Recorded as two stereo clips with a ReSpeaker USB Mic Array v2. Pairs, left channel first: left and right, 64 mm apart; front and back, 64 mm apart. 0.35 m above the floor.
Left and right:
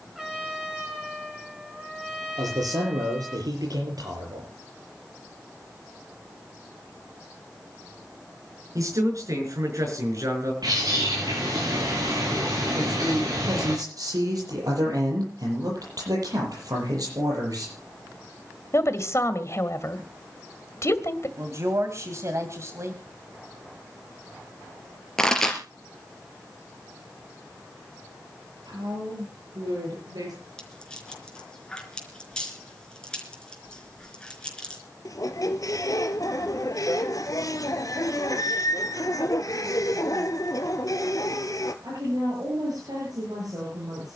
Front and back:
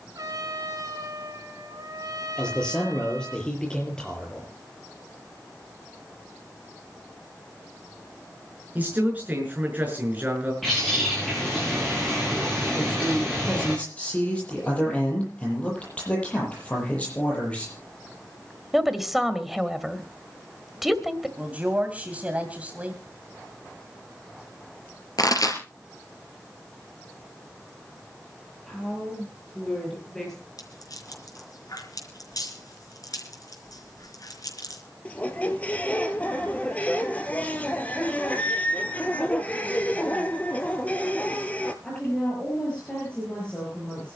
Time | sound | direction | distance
0.1 | a trumpet | 165° right | 4.5 m
2.4 | a man speaking | 75° right | 6.5 m
8.8 | a man speaking | 115° right | 6 m
10.6 | a bird | 85° right | 8.5 m
12.8 | a man speaking | 70° right | 9.5 m
18.7 | a woman speaking | 95° left | 1.9 m
21.4 | a man speaking | 115° right | 2.5 m
25.2 | a pop | 10° left | 3.5 m
28.7 | a woman speaking | 85° right | 9 m
30.6 | a rattle | 15° left | 3.5 m
35.0 | a squeak | 70° left | 1.4 m
41.8 | a woman speaking | 75° right | 9.5 m